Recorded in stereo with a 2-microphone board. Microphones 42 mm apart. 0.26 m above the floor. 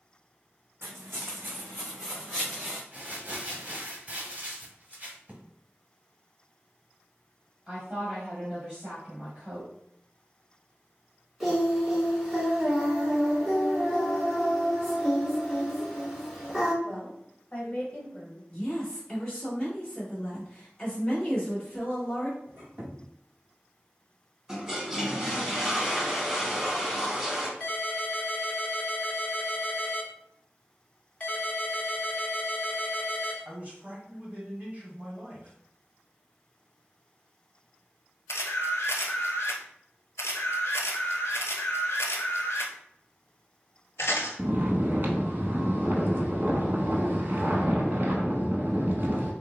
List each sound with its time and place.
0.8 s footsteps: 80° right, 0.9 m; by 2.8 s 20° right (ahead or behind), 2 m
2.9 s crumpling: 35° right (ahead or behind), 1.7 m
7.7 s a woman speaking: 20° right (ahead or behind), 1.4 m
11.4 s singing: 5° right (ahead or behind), 1.3 m
16.8 s a woman speaking: 20° left (ahead or behind), 1.3 m
18.5 s a woman speaking: 15° left (ahead or behind), 1.7 m
22.5 s a squeak: 30° right (ahead or behind), 1.2 m
24.5 s a toilet flushing: 10° right (ahead or behind), 1.0 m
27.6 s a ringtone: 30° left (ahead or behind), 1.4 m
33.5 s a man speaking: 30° right (ahead or behind), 1.5 m
38.3 s a camera shutter: 85° left, 0.8 m
44.4 s snoring: 50° right (ahead or behind), 0.7 m